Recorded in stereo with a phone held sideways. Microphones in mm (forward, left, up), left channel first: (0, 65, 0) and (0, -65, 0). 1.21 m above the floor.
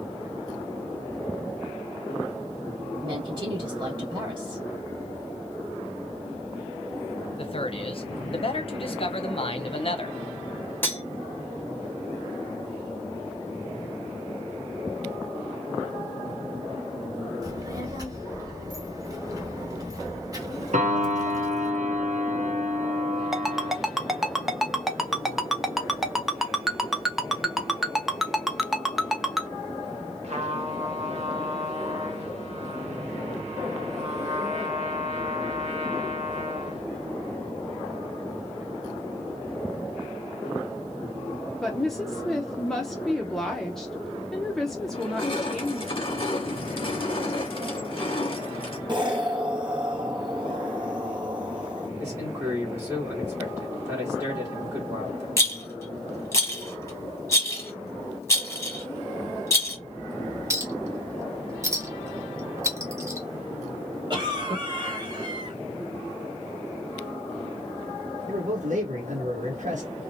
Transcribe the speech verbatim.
And continued his flight to Paris. The third is, the better to discover the mind of another. But Missus Smith must be obliged, and her business will not detain me. This inquiry was so unexpected that I stared at him a good while. They were both laboring under a repressed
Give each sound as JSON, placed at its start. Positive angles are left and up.
{"t": 3.0, "sound": "a woman speaking", "side_deg": -45, "distance_m": 1.5}
{"t": 7.4, "sound": "a man speaking", "side_deg": 45, "distance_m": 0.7}
{"t": 10.8, "sound": "cutlery clinking", "side_deg": 15, "distance_m": 0.8}
{"t": 17.4, "sound": "a child speaking", "side_deg": -30, "distance_m": 1.3}
{"t": 20.7, "sound": "a piano", "side_deg": -70, "distance_m": 0.8}
{"t": 23.3, "sound": "a ringtone", "side_deg": 0, "distance_m": 0.6}
{"t": 30.2, "sound": "a trumpet", "side_deg": -55, "distance_m": 1.1}
{"t": 41.6, "sound": "a woman speaking", "side_deg": 5, "distance_m": 0.6}
{"t": 44.9, "sound": "crushing", "side_deg": 40, "distance_m": 1.0}
{"t": 48.9, "sound": "an explosion", "side_deg": -35, "distance_m": 0.8}
{"t": 52.0, "sound": "a man speaking", "side_deg": -25, "distance_m": 1.0}
{"t": 55.4, "sound": "a rattle", "side_deg": 25, "distance_m": 1.0}
{"t": 60.5, "sound": "a clink", "side_deg": -25, "distance_m": 0.7}
{"t": 64.1, "sound": "a cough", "side_deg": -40, "distance_m": 1.4}
{"t": 68.3, "sound": "a man speaking", "side_deg": -75, "distance_m": 0.9}